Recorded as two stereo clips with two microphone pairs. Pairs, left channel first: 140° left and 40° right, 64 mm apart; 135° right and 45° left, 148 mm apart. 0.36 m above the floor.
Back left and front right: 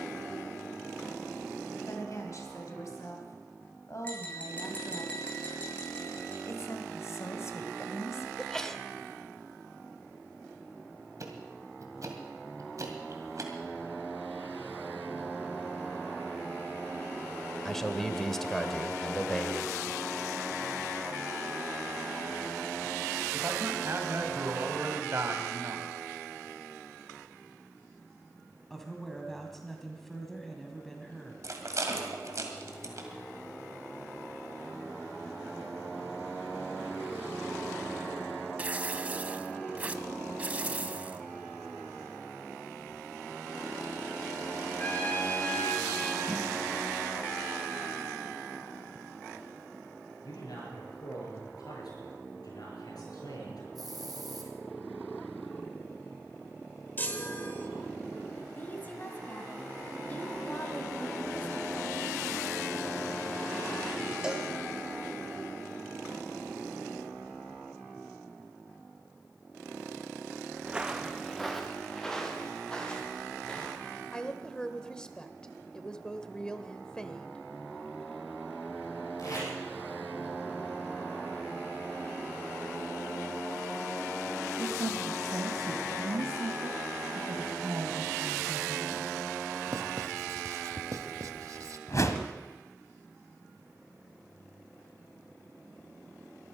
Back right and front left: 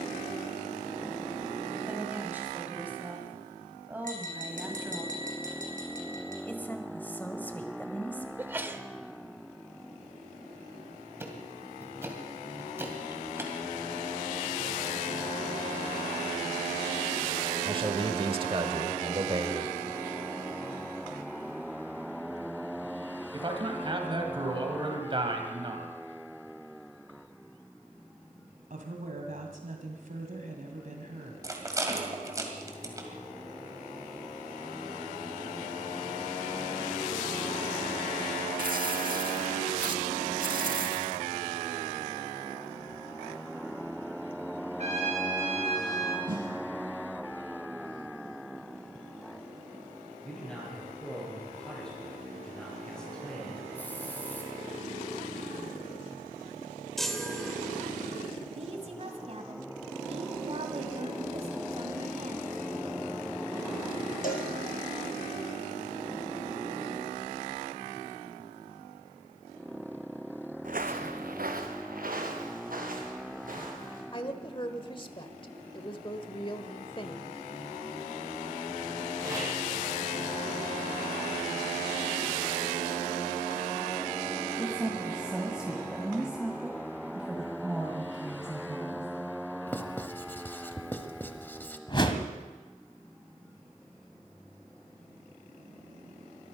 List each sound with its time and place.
1.8 s a woman speaking: 120° left, 2.5 m
4.0 s tapping: 75° left, 3.5 m
6.5 s a woman speaking: 150° left, 1.7 m
8.4 s a sneeze: 80° left, 1.2 m
11.2 s ticking: 25° right, 2.5 m
17.6 s a man speaking: 60° left, 1.0 m
23.3 s a man speaking: straight ahead, 2.5 m
28.7 s a woman speaking: 55° left, 2.0 m
31.4 s a rattle: 20° right, 2 m
38.6 s tearing paper: 30° left, 0.7 m
44.8 s a trumpet: 80° left, 3.5 m
46.3 s a snare drum: 50° left, 9.5 m
50.2 s a man speaking: 140° left, 7.5 m
53.8 s a hiss: 60° right, 3 m
57.0 s a chime: 135° left, 1.4 m
58.5 s a woman speaking: 80° left, 2 m
64.2 s a cowbell: 120° right, 1.9 m
70.6 s footsteps: 30° left, 1.2 m; by 74.0 s 65° left, 5 m
74.1 s a woman speaking: 155° right, 1.1 m
79.2 s tape being pulled: 110° left, 6 m
84.6 s a woman speaking: 40° right, 1.6 m
89.7 s writing: 60° right, 0.8 m
91.9 s a whoosh: 170° left, 1.1 m